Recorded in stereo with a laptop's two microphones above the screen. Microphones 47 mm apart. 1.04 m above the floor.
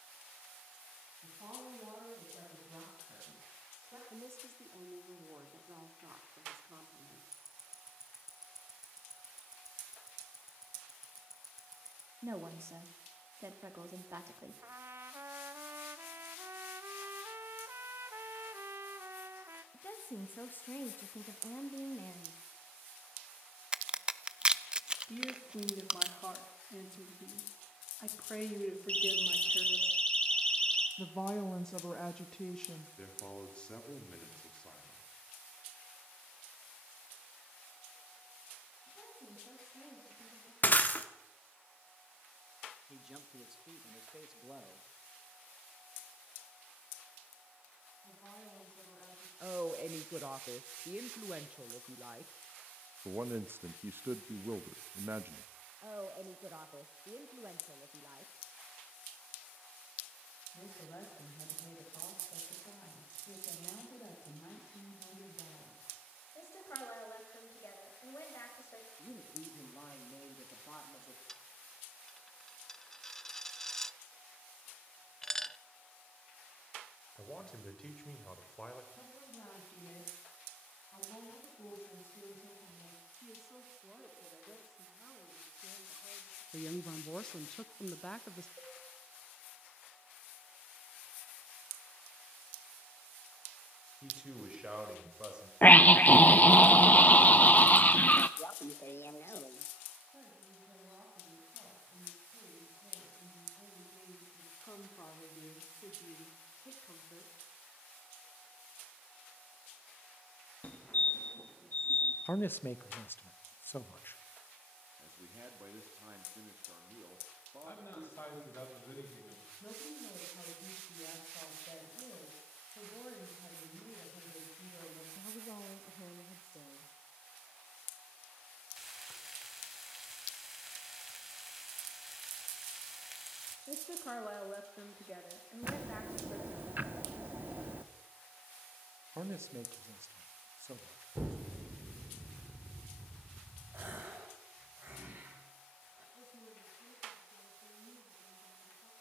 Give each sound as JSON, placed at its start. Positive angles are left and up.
{"t": 1.2, "sound": "a woman speaking", "side_deg": -60, "distance_m": 8.5}
{"t": 4.1, "sound": "a woman speaking", "side_deg": -75, "distance_m": 2.5}
{"t": 7.3, "sound": "ticking", "side_deg": -10, "distance_m": 4.0}
{"t": 12.2, "sound": "a woman speaking", "side_deg": -75, "distance_m": 2.5}
{"t": 14.6, "sound": "a trumpet", "side_deg": -70, "distance_m": 0.9}
{"t": 19.7, "sound": "a woman speaking", "side_deg": 45, "distance_m": 1.6}
{"t": 23.7, "sound": "a crack", "side_deg": -20, "distance_m": 1.0}
{"t": 25.1, "sound": "a woman speaking", "side_deg": 10, "distance_m": 2.5}
{"t": 28.9, "sound": "a siren", "side_deg": 30, "distance_m": 2.5}
{"t": 31.0, "sound": "a woman speaking", "side_deg": 10, "distance_m": 1.3}
{"t": 33.0, "sound": "a man speaking", "side_deg": 25, "distance_m": 2.5}
{"t": 38.9, "sound": "a woman speaking", "side_deg": 10, "distance_m": 9.0}
{"t": 40.6, "sound": "breaking glass", "side_deg": 45, "distance_m": 1.4}
{"t": 42.9, "sound": "a man speaking", "side_deg": -10, "distance_m": 1.5}
{"t": 48.0, "sound": "a woman speaking", "side_deg": 30, "distance_m": 8.5}
{"t": 49.4, "sound": "a woman speaking", "side_deg": -30, "distance_m": 0.7}
{"t": 53.0, "sound": "a man speaking", "side_deg": -55, "distance_m": 0.8}
{"t": 55.8, "sound": "a woman speaking", "side_deg": -60, "distance_m": 1.2}
{"t": 60.5, "sound": "a woman speaking", "side_deg": 75, "distance_m": 7.0}
{"t": 66.3, "sound": "a woman speaking", "side_deg": 85, "distance_m": 6.0}
{"t": 69.0, "sound": "a man speaking", "side_deg": 30, "distance_m": 2.0}
{"t": 71.3, "sound": "a dropped coin", "side_deg": 10, "distance_m": 0.6}
{"t": 77.2, "sound": "a man speaking", "side_deg": 15, "distance_m": 3.5}
{"t": 78.9, "sound": "a woman speaking", "side_deg": 80, "distance_m": 7.0}
{"t": 83.2, "sound": "a woman speaking", "side_deg": 0, "distance_m": 3.0}
{"t": 86.5, "sound": "a woman speaking", "side_deg": 15, "distance_m": 0.6}
{"t": 88.6, "sound": "a cowbell", "side_deg": -65, "distance_m": 2.5}
{"t": 94.0, "sound": "a man speaking", "side_deg": -20, "distance_m": 4.5}
{"t": 95.6, "sound": "a scream", "side_deg": 40, "distance_m": 0.5}
{"t": 98.4, "sound": "laughter", "side_deg": 70, "distance_m": 1.0}
{"t": 100.1, "sound": "a woman speaking", "side_deg": -40, "distance_m": 6.0}
{"t": 104.6, "sound": "a woman speaking", "side_deg": 60, "distance_m": 3.0}
{"t": 110.6, "sound": "a fire alarm", "side_deg": 40, "distance_m": 3.0}
{"t": 112.2, "sound": "a man speaking", "side_deg": 55, "distance_m": 0.8}
{"t": 115.0, "sound": "a man speaking", "side_deg": -65, "distance_m": 2.5}
{"t": 117.6, "sound": "a man speaking", "side_deg": 70, "distance_m": 7.0}
{"t": 119.6, "sound": "a woman speaking", "side_deg": 25, "distance_m": 6.0}
{"t": 125.2, "sound": "a woman speaking", "side_deg": 70, "distance_m": 1.5}
{"t": 128.8, "sound": "frying", "side_deg": -5, "distance_m": 1.6}
{"t": 133.7, "sound": "a woman speaking", "side_deg": 10, "distance_m": 3.0}
{"t": 135.6, "sound": "ticking", "side_deg": -45, "distance_m": 1.2}
{"t": 139.1, "sound": "a man speaking", "side_deg": -80, "distance_m": 1.4}
{"t": 141.2, "sound": "an explosion", "side_deg": -45, "distance_m": 1.8}
{"t": 143.7, "sound": "a gasp", "side_deg": -55, "distance_m": 5.0}
{"t": 146.1, "sound": "a woman speaking", "side_deg": 65, "distance_m": 6.0}